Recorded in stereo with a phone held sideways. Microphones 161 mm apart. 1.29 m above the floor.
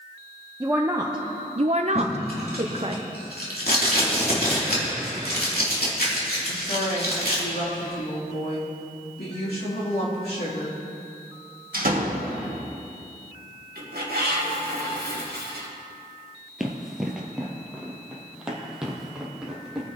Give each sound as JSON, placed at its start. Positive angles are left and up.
{"t": 0.6, "sound": "a woman speaking", "side_deg": -15, "distance_m": 0.8}
{"t": 1.9, "sound": "tape being pulled", "side_deg": 80, "distance_m": 2.5}
{"t": 6.5, "sound": "a woman speaking", "side_deg": 85, "distance_m": 2.5}
{"t": 11.7, "sound": "a door slam", "side_deg": -70, "distance_m": 1.4}
{"t": 13.8, "sound": "a bird", "side_deg": -85, "distance_m": 1.7}
{"t": 16.6, "sound": "running footsteps", "side_deg": -5, "distance_m": 1.3}